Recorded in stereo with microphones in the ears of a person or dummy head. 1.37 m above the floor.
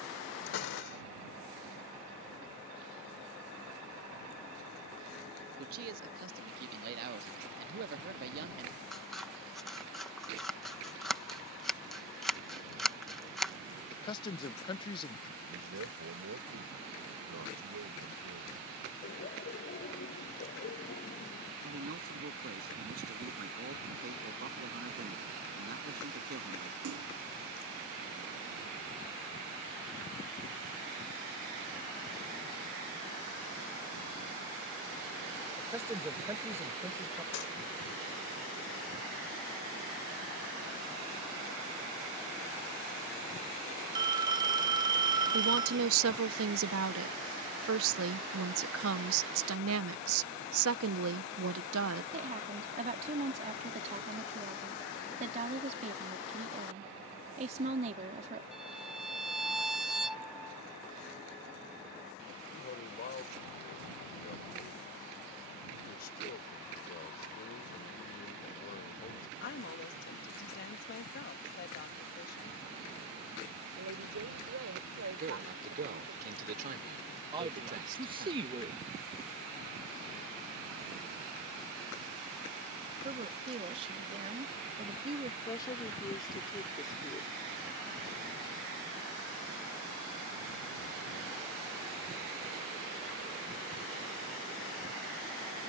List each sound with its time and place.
0.5 s a door slam: 65° left (ahead or behind)
5.6 s a man speaking: 50° right (ahead or behind)
8.9 s scissors: centre (ahead or behind)
13.9 s a man speaking: 30° left (ahead or behind)
15.4 s a man speaking: 80° right
19.0 s laughter: 55° left (ahead or behind)
21.6 s a man speaking: 55° right (ahead or behind)
26.8 s a splash: 70° right (ahead or behind)
35.6 s a man speaking: 15° right (ahead or behind)
37.3 s cutlery clinking: 75° left (ahead or behind)
43.9 s a phone ringing: 25° right (ahead or behind)
45.3 s a woman speaking: 70° right (ahead or behind)
52.1 s a woman speaking: 40° right (ahead or behind)
58.5 s a violin: centre (ahead or behind)
62.5 s a man speaking: 55° left (ahead or behind)
69.4 s a woman speaking: 65° left (ahead or behind)
73.8 s a woman speaking: 80° right
75.2 s a man speaking: 45° right (ahead or behind)
77.3 s a man speaking: 25° right (ahead or behind)
83.0 s a woman speaking: 30° right (ahead or behind)
85.5 s a woman speaking: 25° left (ahead or behind)